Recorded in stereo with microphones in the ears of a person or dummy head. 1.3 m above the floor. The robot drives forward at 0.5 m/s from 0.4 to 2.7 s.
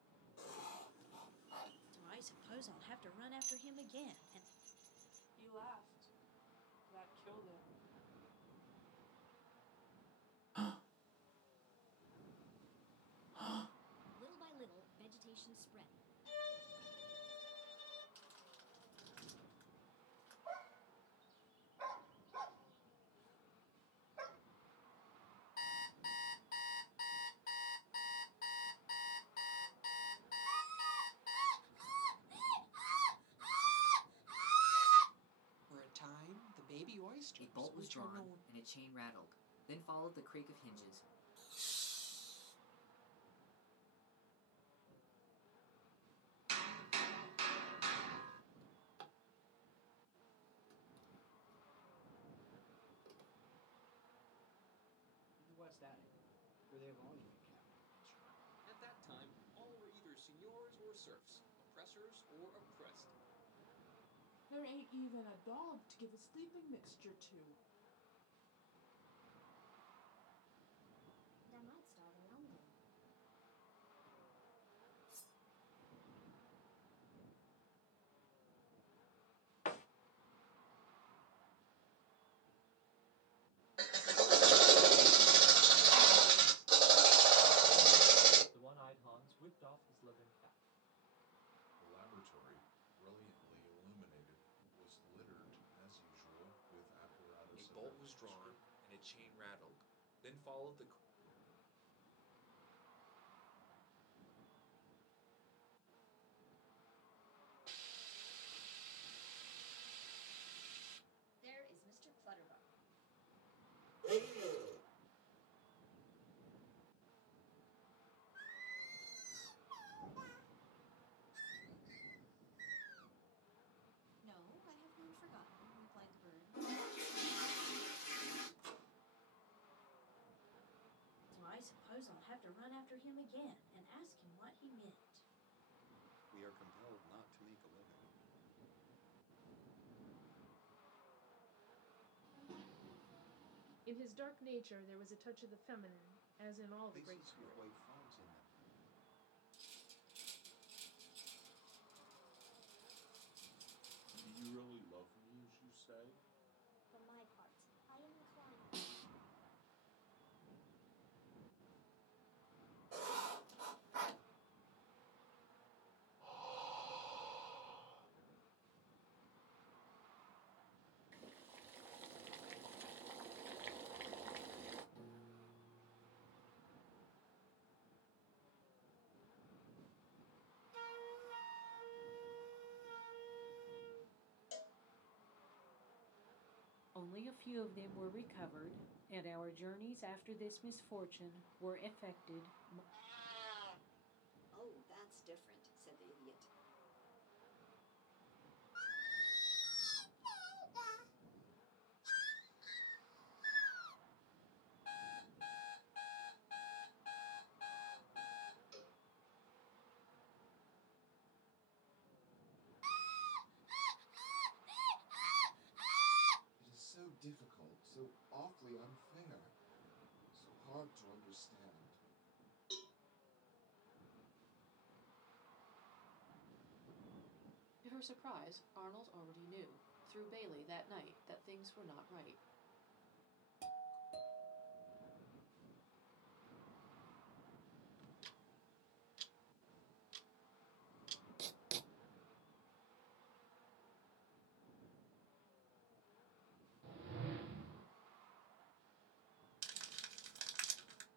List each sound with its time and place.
0.4 s writing: 55° left (ahead or behind), 0.6 m; by 1.8 s 25° left (ahead or behind), 1.2 m
1.9 s a woman speaking: 35° right (ahead or behind), 0.8 m; by 4.4 s 50° right (ahead or behind), 0.6 m
3.4 s dishes clattering: 45° right (ahead or behind), 1.3 m
5.4 s a woman speaking: centre (ahead or behind), 1.6 m
10.6 s a gasp: 5° left (ahead or behind), 0.8 m
14.2 s a woman speaking: 10° right (ahead or behind), 0.6 m
16.2 s a violin: 80° left, 1.3 m
18.1 s crumpling: 5° right (ahead or behind), 1.5 m
20.4 s a dog barking: 15° right (ahead or behind), 1.8 m
25.6 s an alarm clock: 50° left (ahead or behind), 0.8 m
30.5 s a scream: 80° right, 2 m
35.7 s a woman speaking: 50° right (ahead or behind), 0.7 m
37.4 s a man speaking: 75° left (ahead or behind), 0.6 m
41.4 s laughter: 5° right (ahead or behind), 1.8 m
46.5 s hammering: 30° right (ahead or behind), 1.1 m
48.6 s a drawer: 45° right (ahead or behind), 0.8 m
55.4 s a man speaking: 5° left (ahead or behind), 1.4 m
58.7 s a man speaking: 10° right (ahead or behind), 1.0 m
64.5 s a woman speaking: 65° left (ahead or behind), 0.5 m
71.5 s a woman speaking: 45° right (ahead or behind), 1.0 m
75.1 s cutlery clinking: 5° left (ahead or behind), 2 m
79.7 s a door slam: 40° left (ahead or behind), 0.5 m
83.8 s a drill: 25° right (ahead or behind), 1.4 m
88.5 s a man speaking: 25° left (ahead or behind), 1.6 m
91.8 s a man speaking: 45° right (ahead or behind), 1.3 m
97.6 s a man speaking: centre (ahead or behind), 1.1 m
107.7 s a hiss: 45° right (ahead or behind), 1.5 m
111.4 s a woman speaking: 40° right (ahead or behind), 1.6 m
114.0 s a blender: 45° right (ahead or behind), 1.5 m
118.3 s singing: 20° right (ahead or behind), 1.1 m
124.2 s a woman speaking: 80° right, 1.1 m
126.5 s a toilet flushing: 35° left (ahead or behind), 0.8 m
128.6 s a microwave: 75° right (ahead or behind), 1.0 m
131.3 s a woman speaking: 60° left (ahead or behind), 1.7 m
136.3 s a man speaking: 75° right (ahead or behind), 0.7 m
142.2 s a child speaking: 20° right (ahead or behind), 0.8 m
143.9 s a woman speaking: 45° right (ahead or behind), 0.5 m
146.9 s a man speaking: 80° right, 2 m
149.5 s a rattle: 35° right (ahead or behind), 1.0 m
154.1 s a man speaking: 15° right (ahead or behind), 0.8 m
156.9 s a woman speaking: 20° left (ahead or behind), 0.9 m
158.7 s a snare drum: 30° right (ahead or behind), 1.2 m
162.9 s writing: 40° right (ahead or behind), 1.2 m
166.2 s breathing: 5° right (ahead or behind), 2.0 m
171.1 s boiling: 10° right (ahead or behind), 0.6 m
174.9 s a piano: 20° left (ahead or behind), 1.2 m
180.7 s a flute: 50° right (ahead or behind), 1.8 m
184.5 s a cowbell: 60° left (ahead or behind), 0.6 m
186.9 s a woman speaking: 10° left (ahead or behind), 0.7 m
192.9 s a cat meowing: 45° right (ahead or behind), 0.9 m
194.5 s a woman speaking: centre (ahead or behind), 1.0 m
198.8 s singing: 20° left (ahead or behind), 0.7 m
204.8 s an alarm clock: 35° left (ahead or behind), 0.6 m
208.7 s a cowbell: 50° right (ahead or behind), 1.9 m
212.8 s a scream: 35° right (ahead or behind), 0.7 m
216.6 s a man speaking: 20° left (ahead or behind), 1.4 m
222.7 s a cowbell: 5° left (ahead or behind), 1.2 m
227.8 s a woman speaking: 15° right (ahead or behind), 1.0 m
233.6 s a doorbell: 55° right (ahead or behind), 1.3 m
238.0 s ticking: 40° right (ahead or behind), 0.9 m
241.4 s writing: 35° right (ahead or behind), 0.6 m
246.8 s a whoosh: 60° right (ahead or behind), 0.8 m
249.6 s crumpling: 70° right (ahead or behind), 1.9 m